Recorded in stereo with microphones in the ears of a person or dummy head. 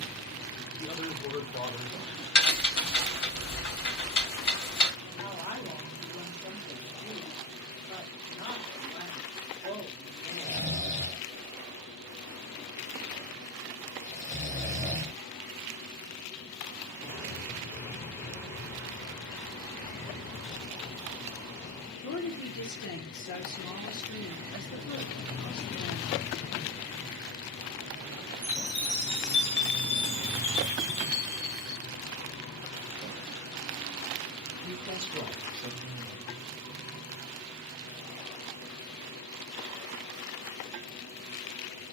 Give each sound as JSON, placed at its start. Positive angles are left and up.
{"t": 0.8, "sound": "a man speaking", "side_deg": 25, "distance_m": 0.7}
{"t": 2.4, "sound": "a crack", "side_deg": 55, "distance_m": 1.1}
{"t": 5.0, "sound": "a woman speaking", "side_deg": 30, "distance_m": 1.3}
{"t": 10.3, "sound": "snoring", "side_deg": 10, "distance_m": 1.3}
{"t": 17.0, "sound": "an explosion", "side_deg": 10, "distance_m": 1.1}
{"t": 22.0, "sound": "a woman speaking", "side_deg": 65, "distance_m": 0.8}
{"t": 28.4, "sound": "a chime", "side_deg": 65, "distance_m": 1.7}
{"t": 34.6, "sound": "a woman speaking", "side_deg": -40, "distance_m": 1.1}